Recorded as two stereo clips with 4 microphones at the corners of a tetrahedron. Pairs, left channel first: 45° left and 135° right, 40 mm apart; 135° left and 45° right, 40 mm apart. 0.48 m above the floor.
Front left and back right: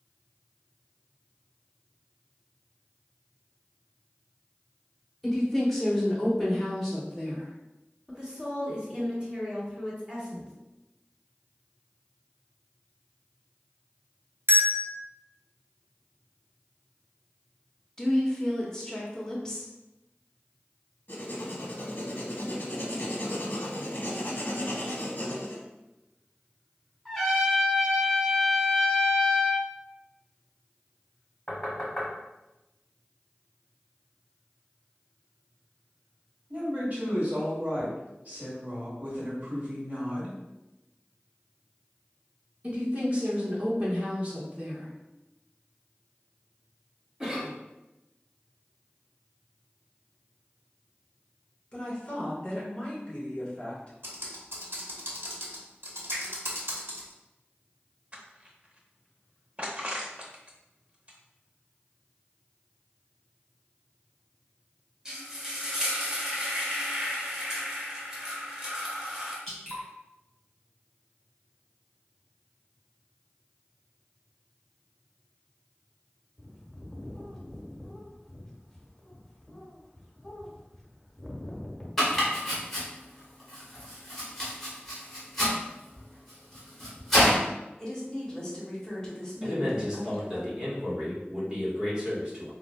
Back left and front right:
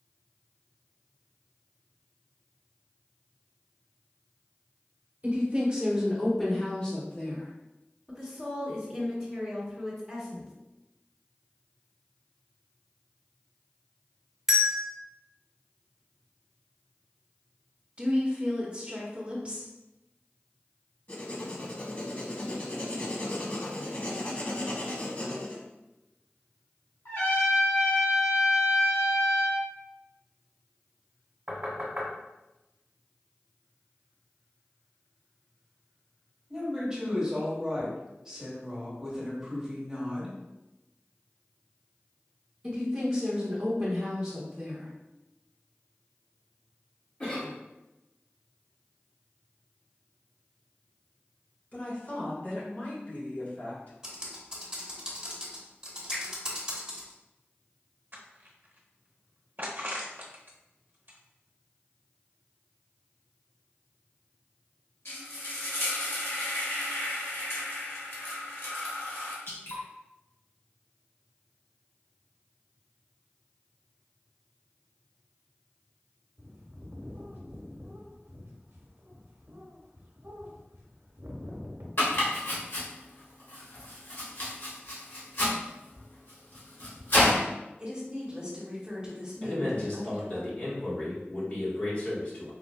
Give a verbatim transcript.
And he thinks there's an open house up there. But the soul is immaterial through its essence. Do you feel it strike the lips? Number two is all right, said Rob with an approving nod. And he thinks there's an open house up there. But I thought that it might be the effect. It is needless to refer to this. Edmund just thought that the inquiry would be of great service to him.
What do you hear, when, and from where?
5.2 s a woman speaking: 35° right, 1.0 m; by 7.5 s 135° left, 1.0 m
8.1 s a woman speaking: 160° right, 1.4 m
14.5 s a bell: 125° right, 0.6 m
18.0 s a woman speaking: 10° right, 0.7 m
21.1 s writing: 85° left, 0.6 m
27.1 s a trumpet: 135° left, 1.0 m
31.5 s knocking: 20° right, 1.1 m
36.5 s a woman speaking: 115° right, 1.6 m
42.6 s a woman speaking: 110° right, 1.0 m
47.2 s a cough: 165° left, 0.7 m
51.7 s a woman speaking: 100° left, 1.7 m
54.0 s typing on a keyboard: 115° right, 0.8 m
56.1 s a finger snap: 150° right, 1.2 m
58.1 s crushing: 80° right, 0.7 m
65.0 s frying: 150° left, 0.9 m
69.5 s dripping: 130° left, 2.0 m
76.4 s a bird: 35° right, 0.6 m
82.0 s chopping: 125° left, 1.1 m
87.8 s a woman speaking: 5° right, 0.9 m
89.4 s a man speaking: 160° left, 1.3 m